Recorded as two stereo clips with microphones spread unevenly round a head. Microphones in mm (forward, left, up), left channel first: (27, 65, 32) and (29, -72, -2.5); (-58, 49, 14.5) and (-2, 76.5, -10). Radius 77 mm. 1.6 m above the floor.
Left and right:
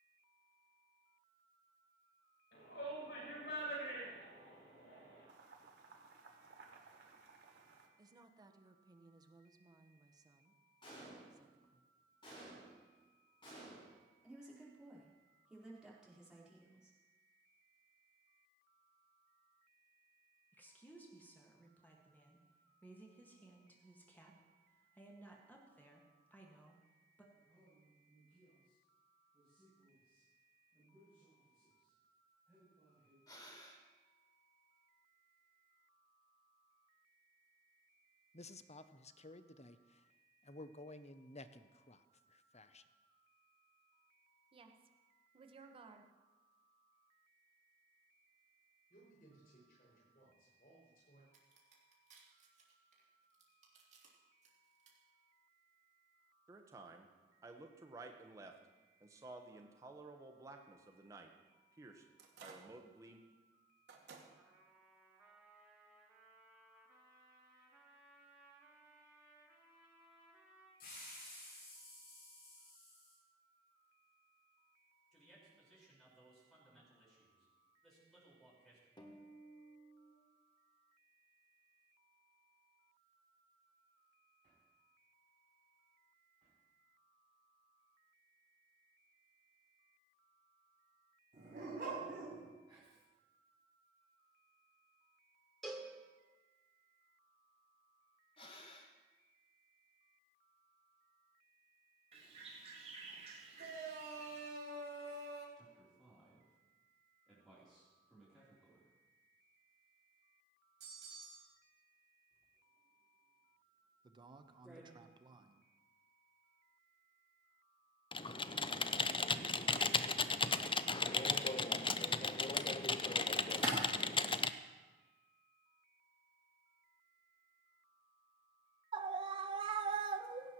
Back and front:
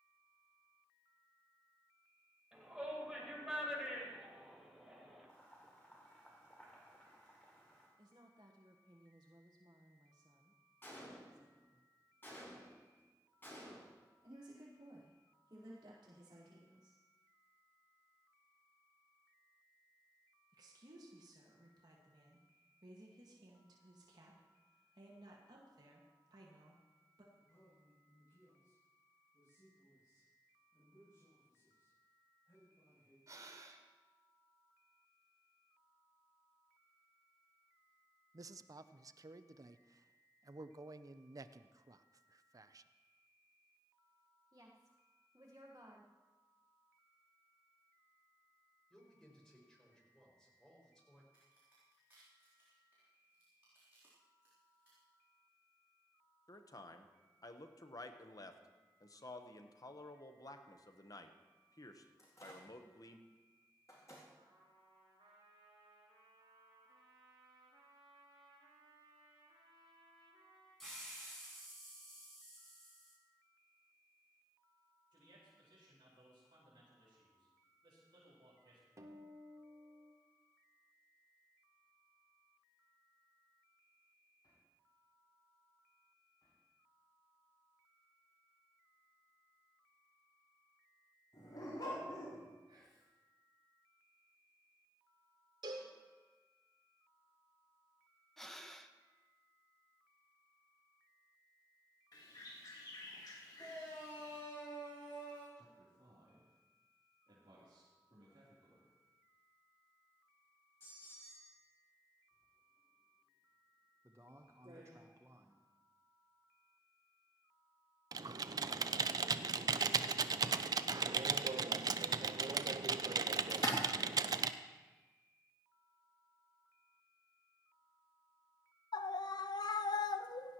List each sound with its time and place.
2.5 s a shout: 105° left, 8.5 m; by 5.3 s 115° left, 7.5 m
5.3 s boiling: 90° right, 2 m
8.0 s a woman speaking: 25° right, 1.2 m
10.8 s a gunshot: 150° left, 8.5 m
14.2 s a woman speaking: 5° right, 4.5 m
20.5 s a woman speaking: 10° left, 1.9 m
27.3 s a man speaking: 175° right, 8.5 m
33.3 s breathing: 60° left, 1.6 m
38.3 s a man speaking: 45° left, 0.7 m
44.5 s a woman speaking: 40° right, 1.5 m
48.9 s a man speaking: 130° left, 6 m
51.3 s a crack: 55° right, 3.5 m
56.5 s a man speaking: 165° right, 1.1 m
62.2 s a microwave: 95° right, 2 m
64.3 s a trumpet: 10° right, 7 m
70.8 s a hiss: 120° left, 8 m
75.1 s a man speaking: 5° left, 5 m
79.0 s a guitar: 65° left, 1.5 m
84.4 s a drawer: 140° right, 8 m
91.3 s a dog barking: 135° right, 4.5 m
92.7 s whispering: 15° right, 5 m
95.6 s a cowbell: 15° left, 1.8 m
98.4 s breathing: 135° left, 1.1 m
102.1 s a bird: 145° right, 3 m
103.6 s a shout: 100° right, 8.5 m
105.6 s a man speaking: straight ahead, 3.5 m
110.8 s a bell: 90° right, 4 m
112.3 s writing: straight ahead, 7.5 m
114.0 s a man speaking: 35° right, 1.1 m
118.1 s typing on a keyboard: 35° left, 0.5 m
123.5 s a splash: 165° right, 2.5 m
128.9 s a scream: 150° right, 0.6 m